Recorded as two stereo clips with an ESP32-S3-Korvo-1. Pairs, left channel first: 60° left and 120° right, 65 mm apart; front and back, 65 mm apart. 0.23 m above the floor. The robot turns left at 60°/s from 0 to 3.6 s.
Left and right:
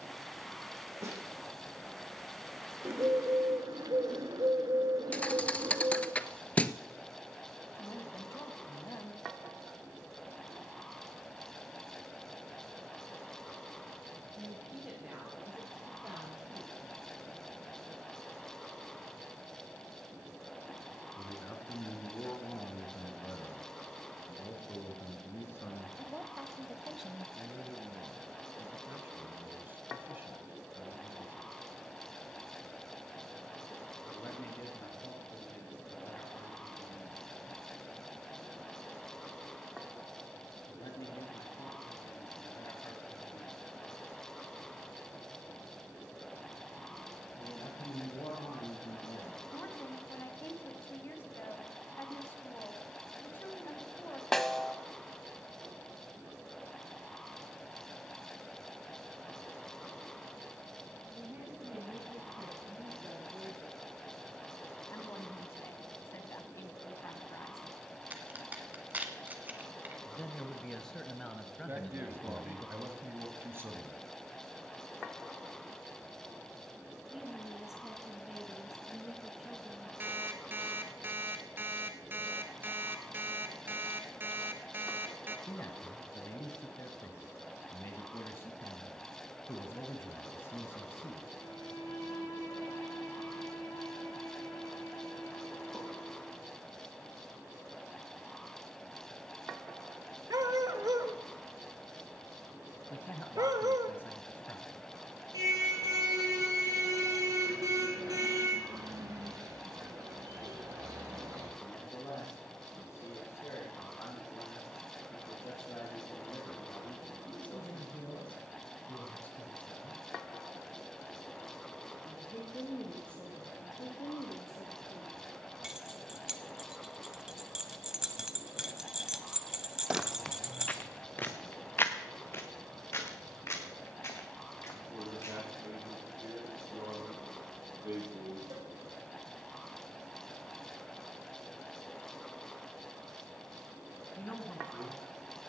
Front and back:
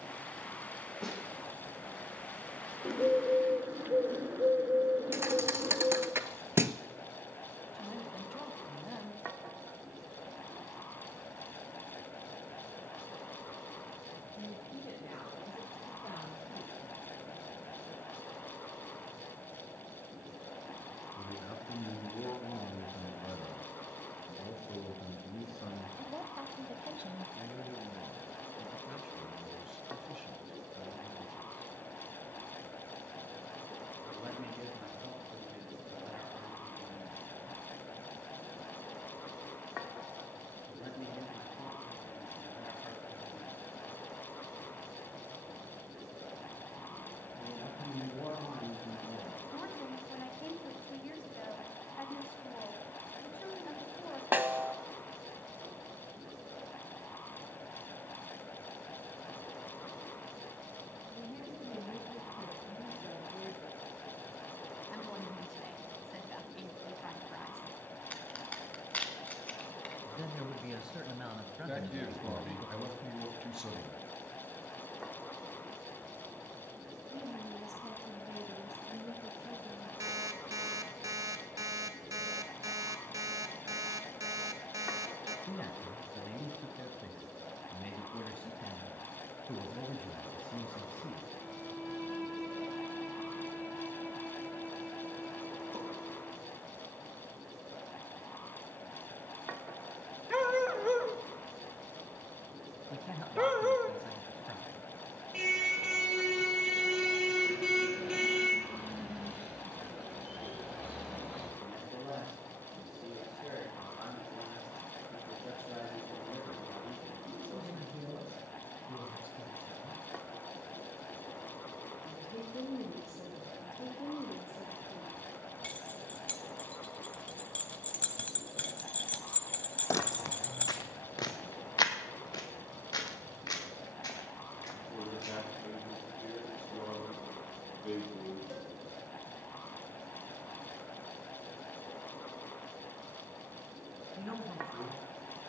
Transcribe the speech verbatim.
I'm going home today, said Beth painfully drying her eyes. Then there would be a certain amount of drunkenness. That is, Bobby. I left New York too suddenly. Usually I step in babies and little children. Soon after, the ladies took their places and made the porter sit down, who was overjoyed to see himself seated. We can't help but because I have to travel. Nevertheless, you see at church how Bonnie's last speech was just rising from the river that evening. So when he was, he would have still to come. Everything needs it. Everything needs it. For your cat pages appear, Scarlet, they do. You know, Humphrey,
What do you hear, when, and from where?
1.0 s a snare drum: 80° right, 4.5 m; by 1.2 s 90° right, 4.5 m
2.9 s a bird: 75° right, 0.8 m; by 6.1 s 120° right, 0.8 m
5.1 s a thud: 130° left, 0.8 m
7.7 s a woman speaking: 80° left, 1.8 m
14.3 s a woman speaking: 40° right, 7 m
21.2 s a man speaking: 10° left, 2.5 m
26.0 s a woman speaking: 175° left, 1.0 m
27.4 s a man speaking: 110° right, 1.1 m
34.1 s a man speaking: 120° left, 4.5 m
40.7 s a man speaking: 40° left, 4.5 m
47.4 s a man speaking: 55° left, 6.5 m
49.5 s a woman speaking: 35° left, 1.9 m
54.3 s a snare drum: 140° left, 0.9 m
61.1 s a woman speaking: 55° right, 8 m
64.9 s a woman speaking: 80° left, 1.9 m
68.1 s a crack: 60° right, 1.9 m
70.0 s a man speaking: 130° left, 0.9 m
71.7 s a man speaking: 110° right, 1.8 m
77.1 s a woman speaking: 155° left, 3 m
80.0 s an alarm clock: 170° right, 1.4 m
85.5 s a man speaking: 50° left, 1.6 m
91.3 s a violin: 85° left, 8 m
95.7 s a pop: 150° left, 9 m
100.3 s a dog barking: 105° right, 1.3 m
102.9 s a man speaking: 40° left, 1.3 m
105.3 s a car horn: 105° right, 3.5 m
111.6 s a man speaking: 110° left, 7 m
117.2 s a man speaking: 120° left, 4.5 m
122.0 s a woman speaking: 10° right, 7 m
123.5 s a woman speaking: 45° left, 9.5 m
125.6 s keys jangling: 50° right, 0.9 m
129.9 s footsteps: 45° right, 0.6 m; by 135.3 s 15° left, 5 m
134.7 s a man speaking: 70° right, 8.5 m
138.5 s a cowbell: 105° right, 8 m
144.2 s a man speaking: 125° left, 2 m